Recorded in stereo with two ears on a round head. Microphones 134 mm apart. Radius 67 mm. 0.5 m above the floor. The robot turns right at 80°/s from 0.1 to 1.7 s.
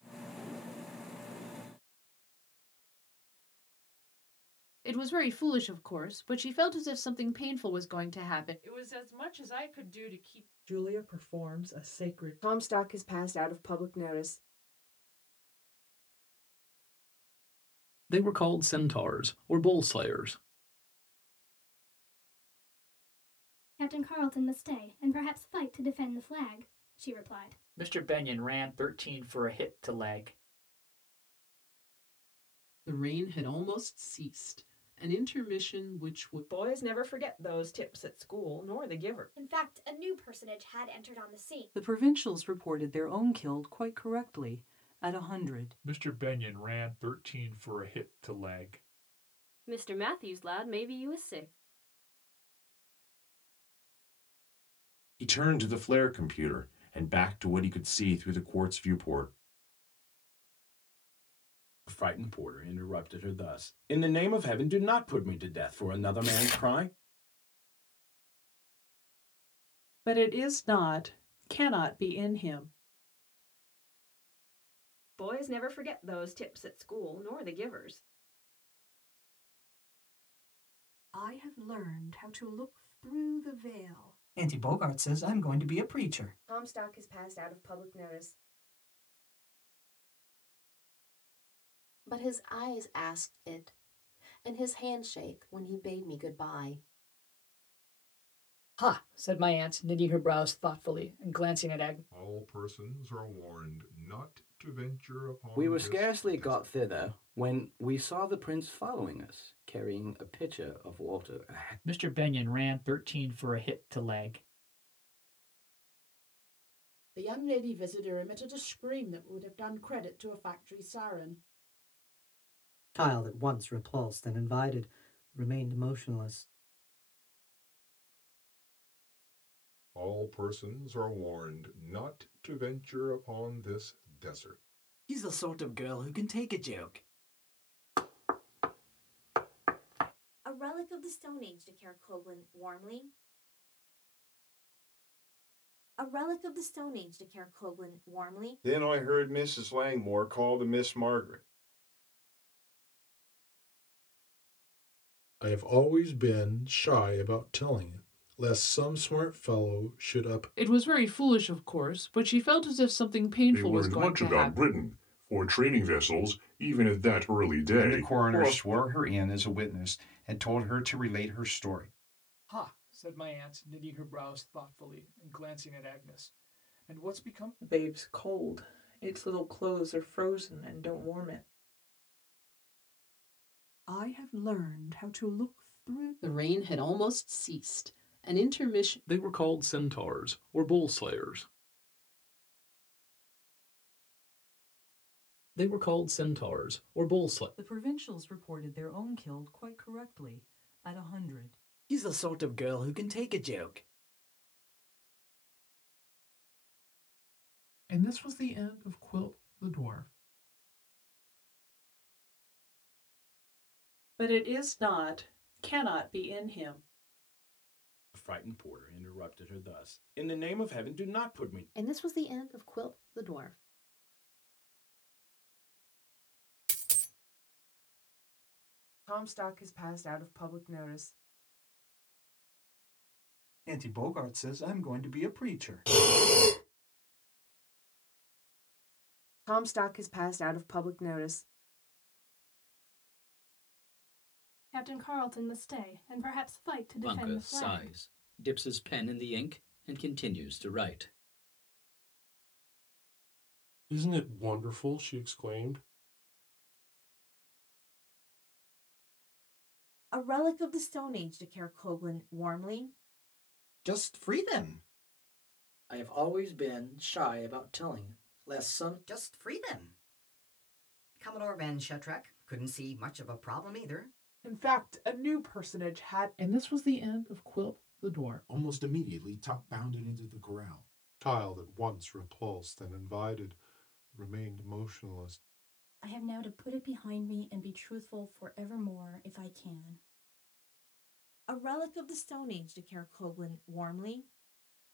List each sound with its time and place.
4.8 s a woman speaking: 25° left (ahead or behind), 0.8 m
8.6 s a woman speaking: 45° right (ahead or behind), 1.9 m
10.7 s a woman speaking: 35° right (ahead or behind), 0.9 m
12.4 s a woman speaking: 35° left (ahead or behind), 1.5 m
18.1 s a man speaking: 10° left (ahead or behind), 0.7 m
23.8 s a woman speaking: 55° left (ahead or behind), 1.6 m
27.8 s a man speaking: 30° right (ahead or behind), 1.3 m
32.9 s a woman speaking: 55° left (ahead or behind), 1.8 m
36.5 s a woman speaking: 30° left (ahead or behind), 1.4 m
39.4 s a woman speaking: 40° right (ahead or behind), 1.3 m
41.8 s a woman speaking: 10° right (ahead or behind), 0.7 m
45.8 s a man speaking: 40° right (ahead or behind), 1.0 m
49.7 s a woman speaking: 10° right (ahead or behind), 0.7 m
55.2 s a man speaking: 40° left (ahead or behind), 1.2 m
61.9 s a man speaking: 25° left (ahead or behind), 1.3 m
66.2 s tearing paper: 60° left (ahead or behind), 0.6 m
70.1 s a woman speaking: 20° left (ahead or behind), 0.7 m
75.2 s a woman speaking: 5° left (ahead or behind), 1.9 m
81.1 s a woman speaking: 5° right (ahead or behind), 2 m
84.4 s a man speaking: 35° left (ahead or behind), 1.5 m
86.5 s a woman speaking: 10° right (ahead or behind), 1.9 m
92.1 s a woman speaking: 25° left (ahead or behind), 1.3 m
98.8 s a man speaking: 35° left (ahead or behind), 1.3 m
102.1 s a man speaking: 5° right (ahead or behind), 2 m
105.6 s a man speaking: 10° right (ahead or behind), 0.8 m
111.8 s a man speaking: 40° right (ahead or behind), 0.8 m
117.2 s a woman speaking: 40° right (ahead or behind), 1.1 m
123.0 s a man speaking: 10° left (ahead or behind), 1.1 m
129.9 s a man speaking: 35° right (ahead or behind), 1.5 m
135.1 s a man speaking: 5° left (ahead or behind), 1.1 m
138.0 s knocking: 30° right (ahead or behind), 0.7 m
140.4 s a woman speaking: 5° right (ahead or behind), 1.8 m
146.0 s a woman speaking: 25° right (ahead or behind), 0.9 m
148.6 s a man speaking: 30° right (ahead or behind), 1.2 m
155.4 s a man speaking: 60° left (ahead or behind), 1.3 m
160.6 s a woman speaking: 30° left (ahead or behind), 0.8 m
163.5 s a man speaking: 15° right (ahead or behind), 1.3 m
167.8 s a man speaking: centre (ahead or behind), 1.6 m
172.5 s a man speaking: centre (ahead or behind), 1.3 m
177.6 s a woman speaking: 25° right (ahead or behind), 1.6 m
183.9 s a woman speaking: 20° left (ahead or behind), 0.9 m
186.2 s a woman speaking: 30° left (ahead or behind), 1.1 m
189.1 s a man speaking: 10° left (ahead or behind), 0.7 m
195.6 s a man speaking: 40° left (ahead or behind), 1.5 m
197.6 s a woman speaking: 10° right (ahead or behind), 1.9 m
201.9 s a man speaking: 5° right (ahead or behind), 0.7 m
207.9 s a woman speaking: 60° left (ahead or behind), 1.8 m
214.2 s a woman speaking: 25° right (ahead or behind), 1.5 m
218.1 s a man speaking: 55° left (ahead or behind), 1.2 m
221.8 s a woman speaking: 25° left (ahead or behind), 0.8 m
226.7 s a dropped coin: 55° right (ahead or behind), 1.0 m
229.1 s a woman speaking: 15° left (ahead or behind), 1.5 m
233.7 s a man speaking: 5° left (ahead or behind), 1.9 m
235.9 s breathing: 10° left (ahead or behind), 0.8 m
239.5 s a woman speaking: 20° left (ahead or behind), 0.7 m
244.7 s a woman speaking: 30° left (ahead or behind), 1.7 m
247.0 s a man speaking: 45° left (ahead or behind), 1.0 m
253.9 s a man speaking: 30° right (ahead or behind), 0.9 m
260.1 s a woman speaking: 20° right (ahead or behind), 1.3 m
263.9 s a man speaking: 35° left (ahead or behind), 1.2 m
265.9 s a man speaking: 10° right (ahead or behind), 1.5 m
269.1 s a man speaking: centre (ahead or behind), 2 m
274.4 s a woman speaking: 20° right (ahead or behind), 1.3 m
276.4 s a woman speaking: 40° right (ahead or behind), 0.8 m
278.5 s a man speaking: 30° right (ahead or behind), 1.3 m
281.2 s a man speaking: 5° right (ahead or behind), 1.0 m
286.0 s a woman speaking: 20° right (ahead or behind), 1.6 m
291.5 s a woman speaking: 45° left (ahead or behind), 0.9 m